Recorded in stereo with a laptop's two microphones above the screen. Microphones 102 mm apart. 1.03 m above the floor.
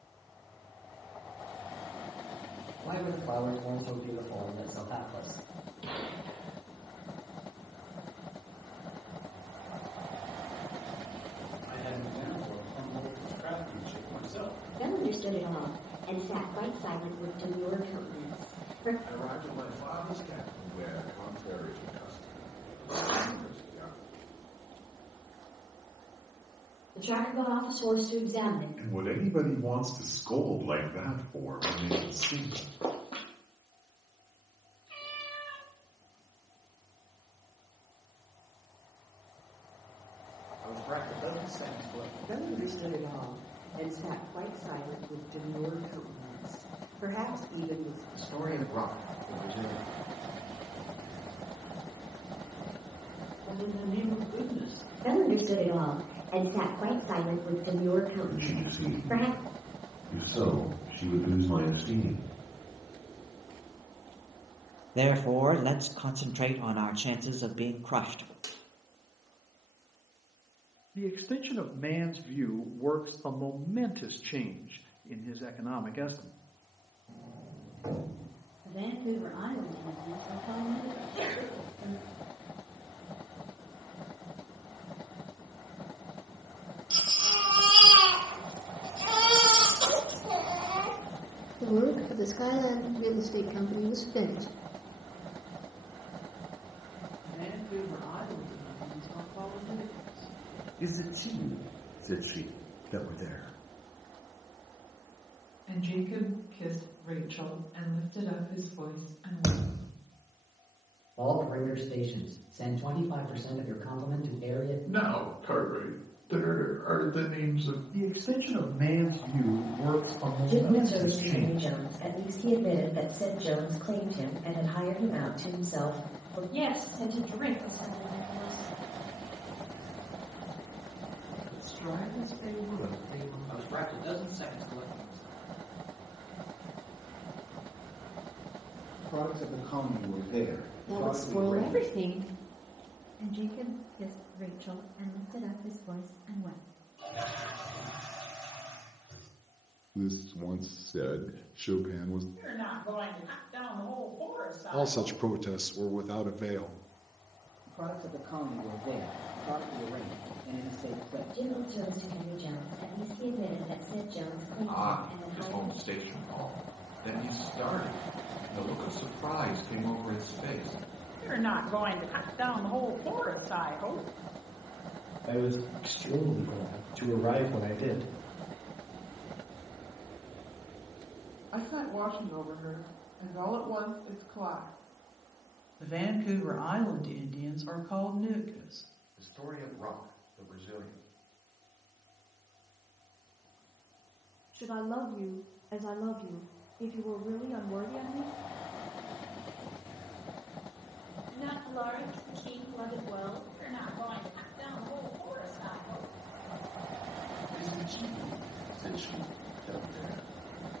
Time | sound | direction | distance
2.8 | a man speaking | 50° left (ahead or behind) | 2 m
5.8 | a gunshot | 50° left (ahead or behind) | 1.9 m
11.6 | a man speaking | 80° left | 4 m
14.8 | a woman speaking | 65° left (ahead or behind) | 2.5 m
19.0 | a man speaking | 85° left | 2.5 m
22.9 | crushing | 70° left (ahead or behind) | 4 m
26.9 | a woman speaking | 50° left (ahead or behind) | 3.5 m
28.8 | a man speaking | 10° left (ahead or behind) | 1.7 m
31.6 | running footsteps | 45° left (ahead or behind) | 1.8 m
34.9 | a cat meowing | 65° left (ahead or behind) | 4.5 m
40.6 | a man speaking | 40° left (ahead or behind) | 1.8 m
42.3 | a woman speaking | 35° right (ahead or behind) | 1.3 m
48.1 | a man speaking | 60° left (ahead or behind) | 3 m
53.4 | a woman speaking | 75° left (ahead or behind) | 3 m
55.0 | a woman speaking | 20° right (ahead or behind) | 1.7 m
58.3 | a man speaking | 15° left (ahead or behind) | 2 m
65.0 | a man speaking | 80° right | 0.6 m
68.4 | a snare drum | 35° right (ahead or behind) | 1.0 m
71.0 | a man speaking | 15° left (ahead or behind) | 0.9 m
77.1 | a sliding door | 35° right (ahead or behind) | 1.2 m
78.7 | a woman speaking | 50° right (ahead or behind) | 1.2 m
80.9 | a sneeze | 80° left | 2.5 m
86.9 | a baby crying | 55° right (ahead or behind) | 1.3 m
91.6 | a woman speaking | 40° left (ahead or behind) | 0.9 m
97.2 | a woman speaking | 45° left (ahead or behind) | 2.5 m
100.8 | a man speaking | 25° left (ahead or behind) | 0.8 m
105.7 | a woman speaking | 80° left | 4 m
109.4 | a thud | 45° right (ahead or behind) | 1.4 m
111.2 | a man speaking | 80° left | 3 m
114.9 | a man speaking | 80° left | 3 m
117.9 | a man speaking | 20° right (ahead or behind) | 1.8 m
120.5 | a woman speaking | 25° left (ahead or behind) | 1.9 m
126.5 | a woman speaking | 60° left (ahead or behind) | 2.5 m
131.5 | a woman speaking | 40° left (ahead or behind) | 3 m
133.5 | a man speaking | 70° left (ahead or behind) | 2.5 m
139.0 | a man speaking | 50° left (ahead or behind) | 2.5 m
140.9 | a woman speaking | 5° left (ahead or behind) | 0.9 m
143.2 | a woman speaking | 20° right (ahead or behind) | 0.8 m
147.0 | a toilet flushing | 65° left (ahead or behind) | 4 m
149.9 | a man speaking | 10° left (ahead or behind) | 0.7 m
152.4 | a woman speaking | 80° left | 4.5 m
154.7 | a man speaking | 5° right (ahead or behind) | 0.7 m
157.7 | a man speaking | 35° right (ahead or behind) | 1.0 m
161.3 | a woman speaking | 65° left (ahead or behind) | 3 m
164.7 | a man speaking | 70° left (ahead or behind) | 1.4 m
171.2 | a woman speaking | 15° left (ahead or behind) | 0.8 m
175.3 | a man speaking | 80° left | 2.0 m
181.5 | a woman speaking | 60° right (ahead or behind) | 1.4 m
185.8 | a woman speaking | 10° left (ahead or behind) | 1.5 m
189.2 | a man speaking | 5° left (ahead or behind) | 2 m
194.5 | a woman speaking | 15° left (ahead or behind) | 0.6 m
201.3 | a woman speaking | 85° left | 2 m
203.5 | a woman speaking | 80° left | 3 m
207.5 | a man speaking | 5° right (ahead or behind) | 2 m